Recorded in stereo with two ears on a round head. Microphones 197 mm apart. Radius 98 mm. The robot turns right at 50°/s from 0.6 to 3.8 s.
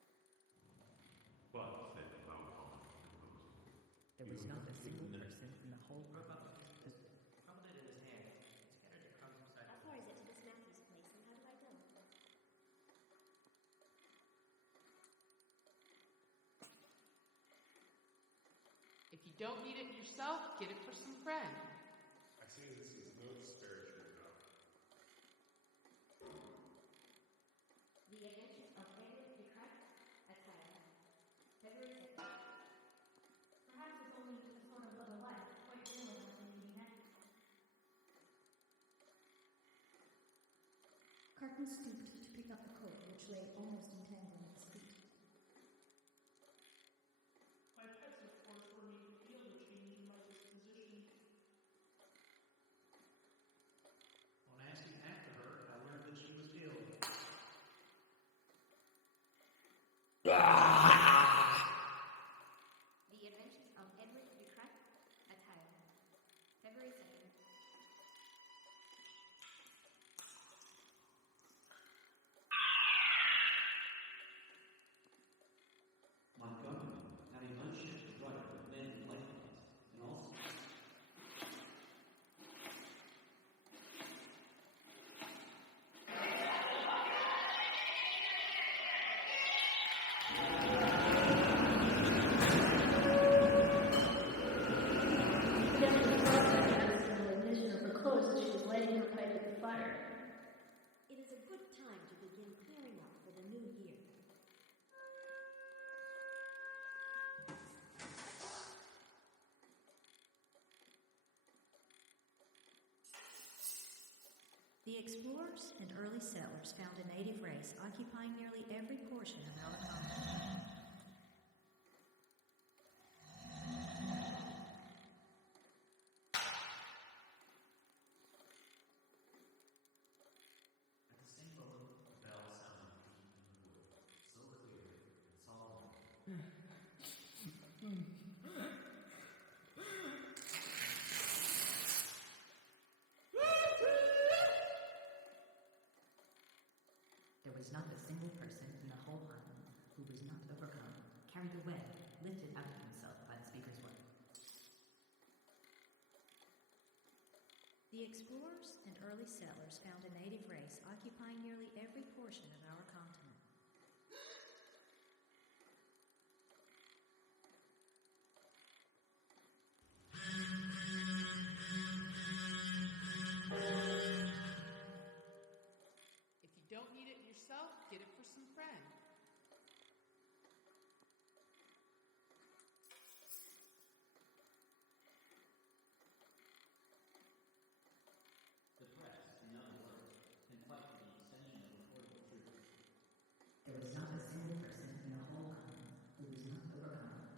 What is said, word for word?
There was not a single person in the whole room. Crumbled it in his hand. Scattered the crumbs beside him. How far is it to this Matthews place, and how do I go? If you don't need it yourself, get it for some friend. I see this is no disparagement now. The Adventures of Edward Descartes, Attire, February second. Perhaps it's only a sort of little life, quite real enough to be next. Carton stooped to pick up the coat, which lay almost entangled in his feet. My pets, of course, were made to feel the change in my disposition. On asking after her, I learned that she was ill. The Adventures of Edward Descartes, Attire, February second. Montgomery, having unshifted rudder with men and lifeboats, and also It is a good time to begin clearing up for the new year. The explorers and early settlers found a native race occupying nearly every portion of our continent. There was not a single person in the whole island who was not overcome, carried away, lifted out of himself by the speaker's word. The explorers and early settlers found a native race occupying nearly every portion of our continent. Don't need it yourself, get it for some friend. The press, in other words, can fight for the extension of reportable truth. There was not a single person in the whole continent who was not overcome,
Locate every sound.
1.5 s a man speaking: 45° right (ahead or behind), 1.6 m; by 5.2 s 20° right (ahead or behind), 1.6 m
4.2 s a man speaking: 40° right (ahead or behind), 0.5 m
5.9 s a man speaking: 60° right (ahead or behind), 1.6 m
9.7 s a woman speaking: 35° left (ahead or behind), 1.0 m
16.6 s a snare drum: 10° right (ahead or behind), 0.5 m
19.1 s a woman speaking: 5° right (ahead or behind), 0.9 m
22.4 s a man speaking: 45° right (ahead or behind), 1.6 m
26.2 s dishes clattering: 40° left (ahead or behind), 4.5 m
28.1 s a woman speaking: 50° left (ahead or behind), 1.4 m
32.2 s a snare drum: 15° right (ahead or behind), 1.5 m
33.7 s a woman speaking: 20° right (ahead or behind), 3 m
35.9 s chewing: 5° left (ahead or behind), 3 m
41.4 s a woman speaking: 40° right (ahead or behind), 0.9 m
47.8 s a woman speaking: 35° left (ahead or behind), 2.5 m
54.5 s a man speaking: 70° right (ahead or behind), 1.8 m
57.0 s breaking glass: 10° right (ahead or behind), 1.4 m
60.2 s a scream: 30° left (ahead or behind), 0.6 m
63.1 s a woman speaking: 65° right (ahead or behind), 0.8 m
67.4 s a violin: 55° right (ahead or behind), 3 m
69.0 s chewing: 15° left (ahead or behind), 1.5 m
72.5 s a fire alarm: 10° right (ahead or behind), 1.6 m
76.3 s a man speaking: 50° right (ahead or behind), 3.5 m
80.3 s chopping: 5° left (ahead or behind), 1.5 m
86.1 s a shout: 40° left (ahead or behind), 1.8 m
90.3 s a bell: 70° left (ahead or behind), 4 m
94.1 s a bell: 70° left (ahead or behind), 3 m
95.7 s a woman speaking: 5° right (ahead or behind), 1.6 m
101.1 s a woman speaking: 25° right (ahead or behind), 0.8 m
104.9 s a flute: 60° left (ahead or behind), 3 m
107.4 s crushing: centre (ahead or behind), 0.7 m
113.0 s cutlery clinking: 30° right (ahead or behind), 2.5 m
114.9 s a woman speaking: 55° right (ahead or behind), 0.6 m
119.4 s snoring: 55° right (ahead or behind), 3 m
126.3 s a clap: 50° left (ahead or behind), 1.5 m
131.1 s a man speaking: 65° left (ahead or behind), 3 m
136.3 s crying: 25° left (ahead or behind), 0.8 m
140.4 s tearing paper: 40° right (ahead or behind), 0.7 m
143.3 s a scream: 70° right (ahead or behind), 0.5 m
147.4 s a man speaking: 70° right (ahead or behind), 1.1 m
154.3 s a dropped coin: 20° right (ahead or behind), 1.8 m
157.9 s a woman speaking: 45° left (ahead or behind), 0.6 m
164.1 s a gasp: 25° right (ahead or behind), 1.0 m
169.8 s a phone buzzing: 50° left (ahead or behind), 2 m
173.5 s a piano: 70° right (ahead or behind), 3 m
176.4 s a woman speaking: 35° left (ahead or behind), 0.6 m
182.8 s cutlery clinking: 35° left (ahead or behind), 1.3 m
188.8 s a man speaking: 60° left (ahead or behind), 1.5 m
193.7 s a man speaking: 70° right (ahead or behind), 3 m